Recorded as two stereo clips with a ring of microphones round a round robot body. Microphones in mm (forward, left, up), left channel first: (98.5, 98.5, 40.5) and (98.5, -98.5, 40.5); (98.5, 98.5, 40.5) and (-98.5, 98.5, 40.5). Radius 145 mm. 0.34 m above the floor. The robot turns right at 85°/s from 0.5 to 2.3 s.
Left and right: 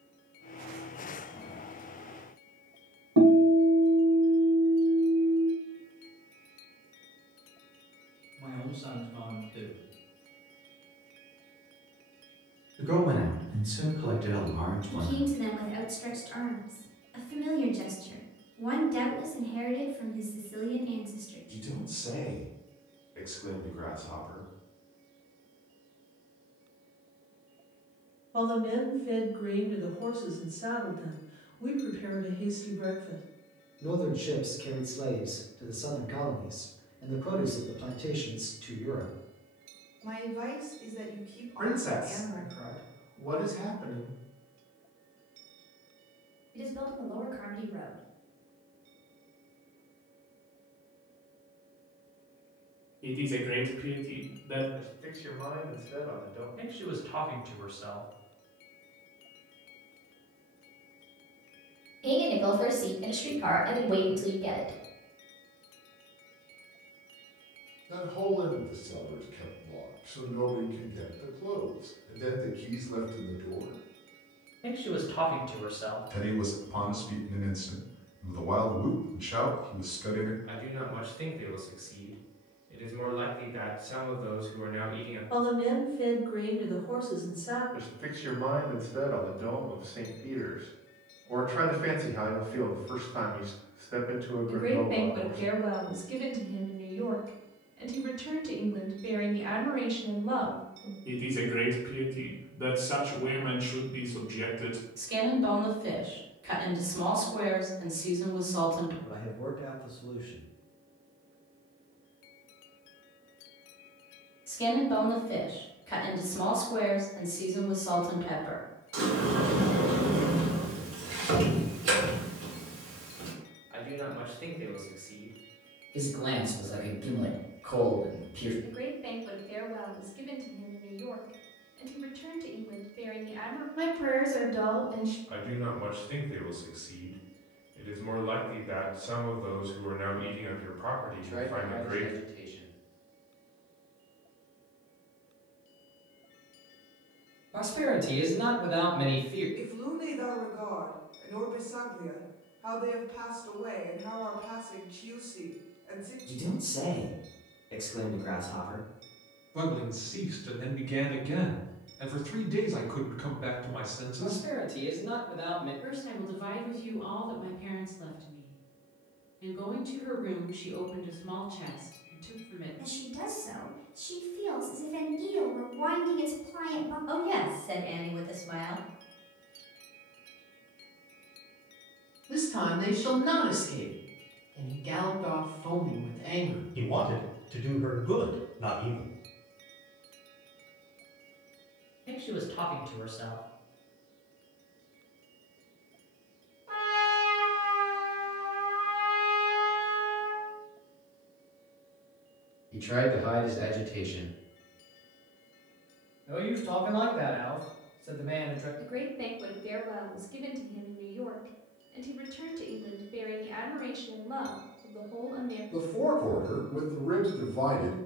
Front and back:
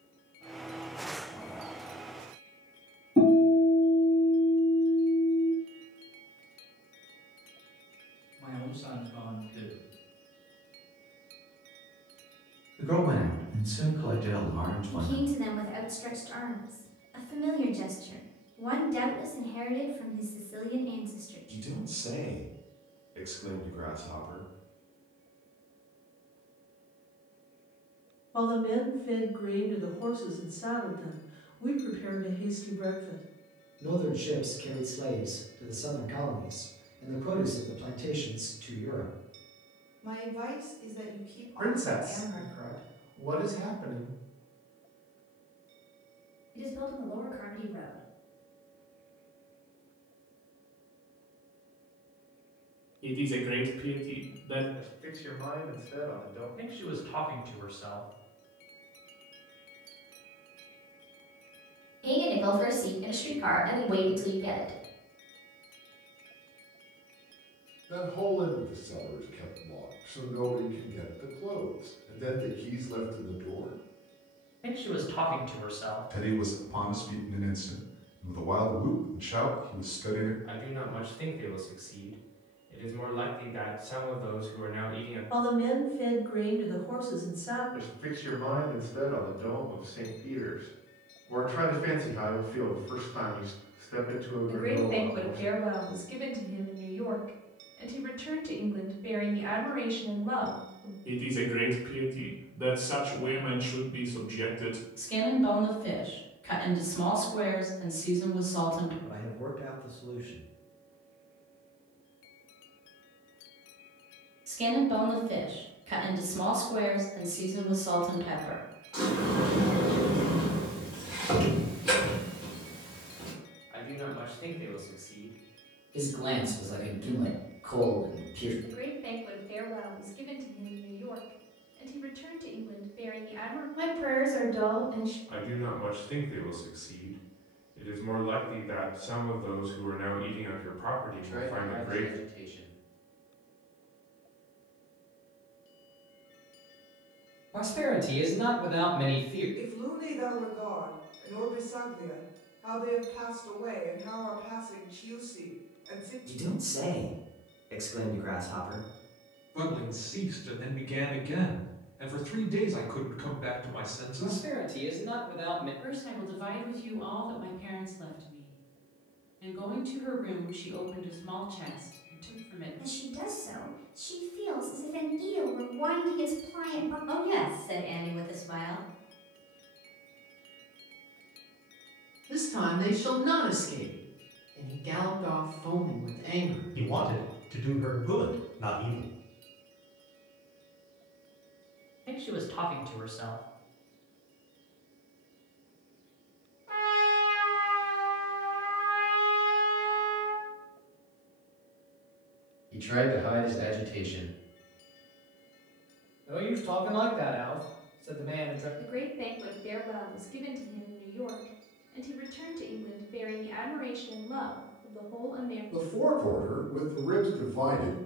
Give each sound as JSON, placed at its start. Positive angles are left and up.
{"t": 3.2, "sound": "a guitar", "azimuth_deg": -65, "distance_m": 1.3}
{"t": 8.4, "sound": "a man speaking", "azimuth_deg": -50, "distance_m": 1.5}
{"t": 12.8, "sound": "a man speaking", "azimuth_deg": -90, "distance_m": 1.3}
{"t": 14.9, "sound": "a woman speaking", "azimuth_deg": -115, "distance_m": 1.6}
{"t": 21.5, "sound": "a man speaking", "azimuth_deg": 160, "distance_m": 1.0}
{"t": 28.3, "sound": "a woman speaking", "azimuth_deg": -60, "distance_m": 1.4}
{"t": 33.8, "sound": "a man speaking", "azimuth_deg": 170, "distance_m": 1.4}
{"t": 40.0, "sound": "a woman speaking", "azimuth_deg": -115, "distance_m": 1.7}
{"t": 41.6, "sound": "a man speaking", "azimuth_deg": -170, "distance_m": 1.4}
{"t": 46.5, "sound": "a woman speaking", "azimuth_deg": -75, "distance_m": 2.0}
{"t": 53.0, "sound": "a woman speaking", "azimuth_deg": -155, "distance_m": 0.9}
{"t": 54.8, "sound": "a man speaking", "azimuth_deg": -50, "distance_m": 1.2}
{"t": 56.6, "sound": "a man speaking", "azimuth_deg": -105, "distance_m": 1.2}
{"t": 62.0, "sound": "a woman speaking", "azimuth_deg": -125, "distance_m": 1.8}
{"t": 67.9, "sound": "a man speaking", "azimuth_deg": -55, "distance_m": 1.6}
{"t": 74.6, "sound": "a man speaking", "azimuth_deg": 75, "distance_m": 1.1}
{"t": 76.1, "sound": "a man speaking", "azimuth_deg": -120, "distance_m": 1.8}
{"t": 80.4, "sound": "a man speaking", "azimuth_deg": -50, "distance_m": 2.0}
{"t": 85.3, "sound": "a woman speaking", "azimuth_deg": 65, "distance_m": 1.1}
{"t": 87.7, "sound": "a man speaking", "azimuth_deg": -45, "distance_m": 1.3}
{"t": 94.5, "sound": "a woman speaking", "azimuth_deg": -105, "distance_m": 1.5}
{"t": 101.0, "sound": "a woman speaking", "azimuth_deg": -125, "distance_m": 1.1}
{"t": 105.0, "sound": "a woman speaking", "azimuth_deg": -85, "distance_m": 1.6}
{"t": 109.0, "sound": "a man speaking", "azimuth_deg": 70, "distance_m": 0.9}
{"t": 114.5, "sound": "a woman speaking", "azimuth_deg": 160, "distance_m": 0.9}
{"t": 118.9, "sound": "a sliding door", "azimuth_deg": -95, "distance_m": 0.7}
{"t": 123.7, "sound": "a man speaking", "azimuth_deg": -65, "distance_m": 1.1}
{"t": 125.9, "sound": "a man speaking", "azimuth_deg": -130, "distance_m": 1.3}
{"t": 128.6, "sound": "a woman speaking", "azimuth_deg": -105, "distance_m": 1.6}
{"t": 133.8, "sound": "a woman speaking", "azimuth_deg": -120, "distance_m": 1.3}
{"t": 135.3, "sound": "a man speaking", "azimuth_deg": -45, "distance_m": 1.8}
{"t": 141.1, "sound": "a man speaking", "azimuth_deg": -60, "distance_m": 1.2}
{"t": 147.5, "sound": "a man speaking", "azimuth_deg": -50, "distance_m": 1.9}
{"t": 149.6, "sound": "a woman speaking", "azimuth_deg": -135, "distance_m": 0.9}
{"t": 156.3, "sound": "a man speaking", "azimuth_deg": 120, "distance_m": 1.1}
{"t": 159.5, "sound": "a man speaking", "azimuth_deg": -55, "distance_m": 1.5}
{"t": 164.2, "sound": "a man speaking", "azimuth_deg": 175, "distance_m": 1.0}
{"t": 165.8, "sound": "a woman speaking", "azimuth_deg": 65, "distance_m": 1.2}
{"t": 172.8, "sound": "a woman speaking", "azimuth_deg": -110, "distance_m": 2.0}
{"t": 177.1, "sound": "a woman speaking", "azimuth_deg": -55, "distance_m": 1.3}
{"t": 182.3, "sound": "a woman speaking", "azimuth_deg": -125, "distance_m": 1.3}
{"t": 186.8, "sound": "a man speaking", "azimuth_deg": 60, "distance_m": 1.1}
{"t": 192.1, "sound": "a man speaking", "azimuth_deg": 80, "distance_m": 1.0}
{"t": 196.7, "sound": "a trumpet", "azimuth_deg": -75, "distance_m": 2.0}
{"t": 202.7, "sound": "a man speaking", "azimuth_deg": -160, "distance_m": 1.6}
{"t": 206.3, "sound": "a man speaking", "azimuth_deg": -150, "distance_m": 1.4}
{"t": 208.8, "sound": "a woman speaking", "azimuth_deg": -50, "distance_m": 0.9}
{"t": 215.7, "sound": "a man speaking", "azimuth_deg": 130, "distance_m": 1.1}